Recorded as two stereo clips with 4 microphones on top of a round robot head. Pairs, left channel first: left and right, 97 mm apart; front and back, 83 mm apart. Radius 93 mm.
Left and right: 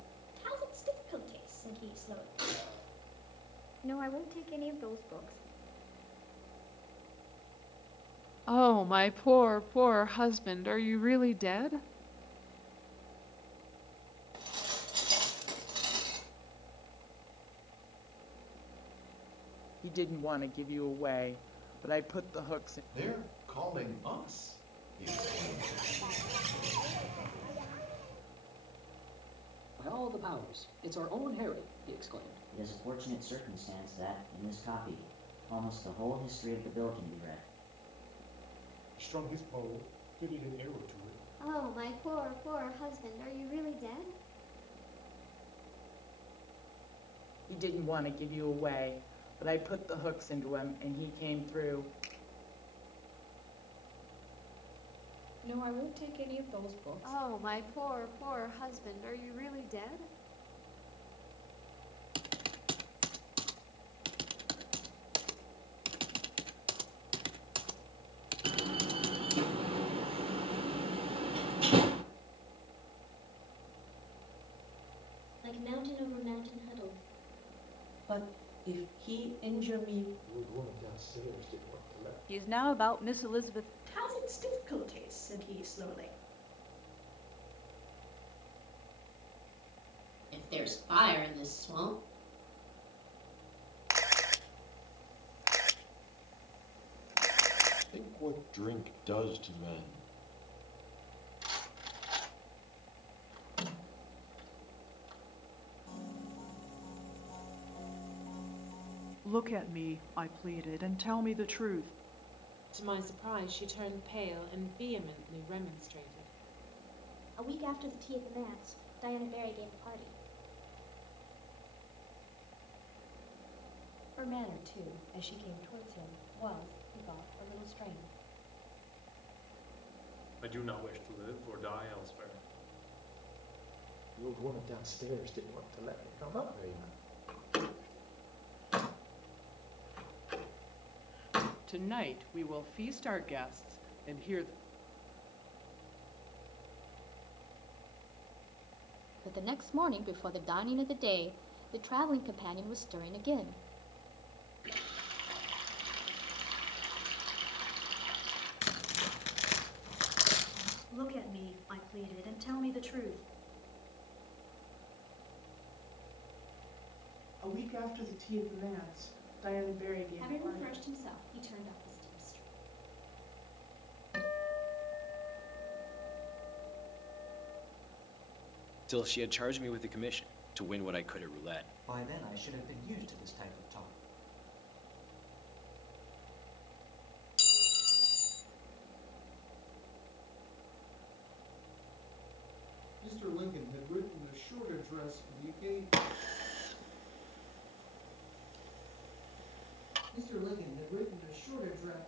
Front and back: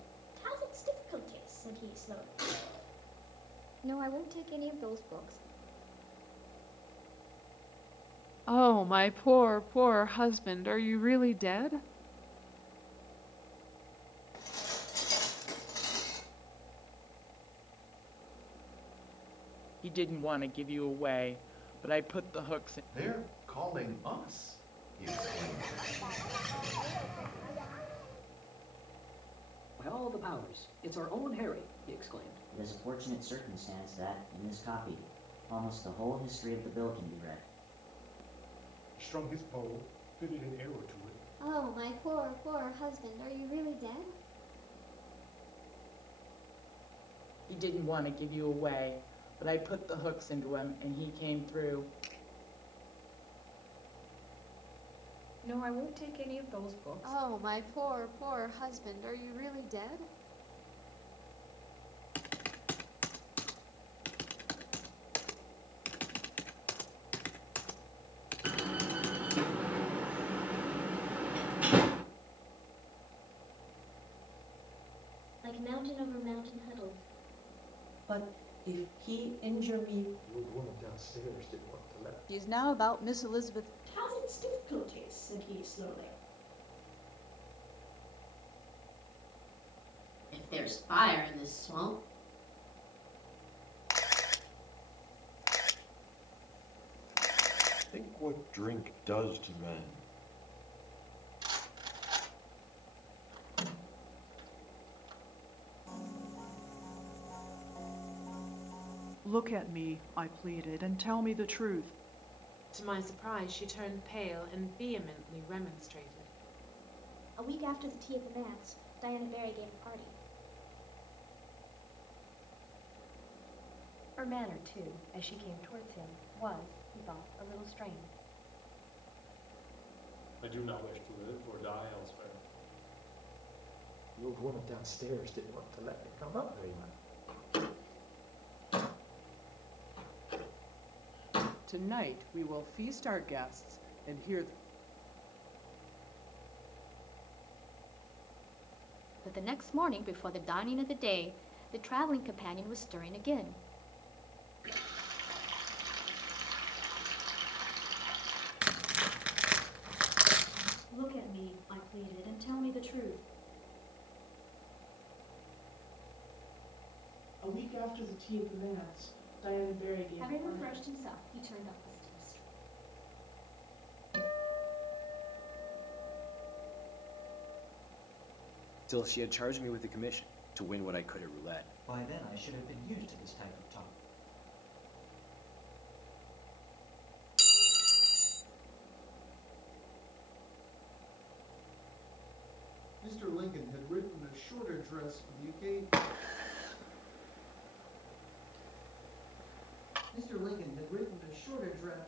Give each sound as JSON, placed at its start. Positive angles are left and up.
{"t": 0.4, "sound": "a woman speaking", "azimuth_deg": -125, "distance_m": 2.5}
{"t": 2.4, "sound": "a gunshot", "azimuth_deg": -55, "distance_m": 8.0}
{"t": 3.8, "sound": "a woman speaking", "azimuth_deg": 160, "distance_m": 2.5}
{"t": 8.5, "sound": "a woman speaking", "azimuth_deg": 35, "distance_m": 0.6}
{"t": 14.3, "sound": "dishes clattering", "azimuth_deg": -55, "distance_m": 3.0}
{"t": 19.8, "sound": "a woman speaking", "azimuth_deg": 70, "distance_m": 0.8}
{"t": 22.9, "sound": "a man speaking", "azimuth_deg": -105, "distance_m": 4.5}
{"t": 25.1, "sound": "a bird", "azimuth_deg": -85, "distance_m": 0.6}
{"t": 29.8, "sound": "a man speaking", "azimuth_deg": -65, "distance_m": 2.0}
{"t": 32.5, "sound": "a man speaking", "azimuth_deg": -125, "distance_m": 3.0}
{"t": 39.0, "sound": "a man speaking", "azimuth_deg": -75, "distance_m": 3.5}
{"t": 41.4, "sound": "a woman speaking", "azimuth_deg": 175, "distance_m": 2.5}
{"t": 47.5, "sound": "a woman speaking", "azimuth_deg": 35, "distance_m": 2.5}
{"t": 52.0, "sound": "a finger snap", "azimuth_deg": -30, "distance_m": 4.0}
{"t": 55.4, "sound": "a woman speaking", "azimuth_deg": -90, "distance_m": 3.0}
{"t": 57.0, "sound": "a woman speaking", "azimuth_deg": 150, "distance_m": 1.7}
{"t": 62.1, "sound": "typing on a keyboard", "azimuth_deg": -70, "distance_m": 1.0}
{"t": 68.4, "sound": "a door slam", "azimuth_deg": -105, "distance_m": 1.3}
{"t": 75.4, "sound": "a woman speaking", "azimuth_deg": -100, "distance_m": 7.5}
{"t": 78.1, "sound": "a woman speaking", "azimuth_deg": -130, "distance_m": 3.5}
{"t": 80.3, "sound": "a man speaking", "azimuth_deg": -85, "distance_m": 3.0}
{"t": 82.3, "sound": "a woman speaking", "azimuth_deg": 20, "distance_m": 1.1}
{"t": 83.9, "sound": "a woman speaking", "azimuth_deg": -20, "distance_m": 9.5}
{"t": 90.3, "sound": "a woman speaking", "azimuth_deg": -70, "distance_m": 7.0}
{"t": 93.9, "sound": "a camera shutter", "azimuth_deg": -40, "distance_m": 0.7}
{"t": 97.9, "sound": "a man speaking", "azimuth_deg": 60, "distance_m": 3.0}
{"t": 101.4, "sound": "a rattle", "azimuth_deg": -140, "distance_m": 7.0}
{"t": 105.9, "sound": "a piano", "azimuth_deg": 65, "distance_m": 5.0}
{"t": 109.2, "sound": "a woman speaking", "azimuth_deg": -140, "distance_m": 0.9}
{"t": 112.7, "sound": "a woman speaking", "azimuth_deg": -85, "distance_m": 2.0}
{"t": 117.4, "sound": "a woman speaking", "azimuth_deg": -135, "distance_m": 2.5}
{"t": 124.2, "sound": "a woman speaking", "azimuth_deg": 75, "distance_m": 3.5}
{"t": 130.4, "sound": "a man speaking", "azimuth_deg": 5, "distance_m": 7.0}
{"t": 134.2, "sound": "a man speaking", "azimuth_deg": -135, "distance_m": 2.0}
{"t": 137.3, "sound": "a door slam", "azimuth_deg": -10, "distance_m": 6.0}
{"t": 141.7, "sound": "a woman speaking", "azimuth_deg": -165, "distance_m": 1.3}
{"t": 149.2, "sound": "a woman speaking", "azimuth_deg": -75, "distance_m": 1.1}
{"t": 154.6, "sound": "a running tap", "azimuth_deg": -130, "distance_m": 2.0}
{"t": 158.6, "sound": "tearing paper", "azimuth_deg": 105, "distance_m": 2.5}
{"t": 160.9, "sound": "a woman speaking", "azimuth_deg": -5, "distance_m": 8.0}
{"t": 167.4, "sound": "a woman speaking", "azimuth_deg": -40, "distance_m": 9.0}
{"t": 170.2, "sound": "a woman speaking", "azimuth_deg": -105, "distance_m": 4.5}
{"t": 174.1, "sound": "a guitar", "azimuth_deg": -170, "distance_m": 4.5}
{"t": 178.9, "sound": "a man speaking", "azimuth_deg": 0, "distance_m": 1.1}
{"t": 181.9, "sound": "a man speaking", "azimuth_deg": -45, "distance_m": 5.0}
{"t": 187.4, "sound": "a clink", "azimuth_deg": 95, "distance_m": 1.0}
{"t": 193.0, "sound": "a man speaking", "azimuth_deg": -85, "distance_m": 9.0}
{"t": 195.9, "sound": "a crack", "azimuth_deg": -100, "distance_m": 1.2}
{"t": 200.1, "sound": "a man speaking", "azimuth_deg": -85, "distance_m": 8.5}